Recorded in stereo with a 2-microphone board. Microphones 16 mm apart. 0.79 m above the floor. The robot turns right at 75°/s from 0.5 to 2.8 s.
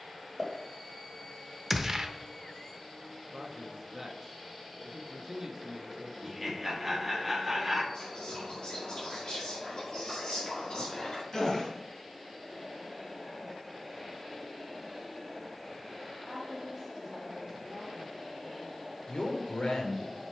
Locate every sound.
0.4 s a pop: 30° right (ahead or behind), 2 m; by 0.5 s 25° right (ahead or behind), 2 m
1.7 s a gunshot: 10° right (ahead or behind), 0.7 m; by 2.1 s 40° right (ahead or behind), 0.7 m
3.3 s a man speaking: 30° right (ahead or behind), 1.0 m
6.2 s laughter: 5° right (ahead or behind), 1.6 m
7.9 s whispering: 60° left (ahead or behind), 2.0 m
11.3 s a gasp: 30° left (ahead or behind), 1.4 m
16.3 s a woman speaking: 15° right (ahead or behind), 3 m
19.1 s a man speaking: 75° left (ahead or behind), 2.0 m